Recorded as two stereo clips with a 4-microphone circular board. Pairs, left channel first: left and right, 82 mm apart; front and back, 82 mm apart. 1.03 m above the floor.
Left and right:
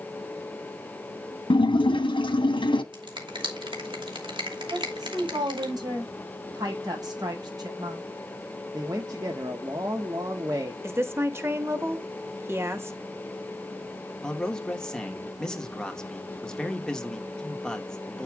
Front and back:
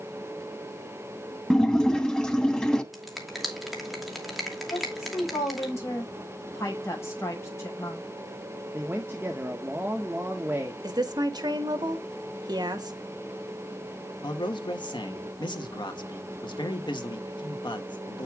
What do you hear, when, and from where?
1.5 s a splash: 80° left, 1.0 m
2.9 s a finger snap: 90° right, 2.5 m
4.7 s a woman speaking: 55° right, 6.5 m
8.7 s a man speaking: 120° right, 1.4 m
10.8 s a woman speaking: 150° right, 1.5 m
14.2 s a man speaking: 10° left, 1.7 m